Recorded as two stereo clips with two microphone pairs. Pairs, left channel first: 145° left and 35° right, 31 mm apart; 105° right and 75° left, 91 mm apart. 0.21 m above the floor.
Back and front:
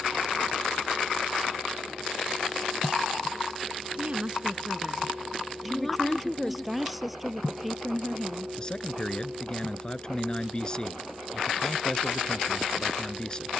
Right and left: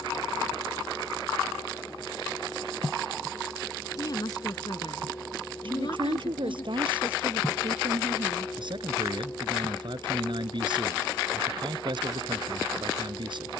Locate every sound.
4.0 s a woman speaking: 65° right; by 6.6 s 145° right
5.6 s a woman speaking: 55° left
8.6 s a man speaking: 90° left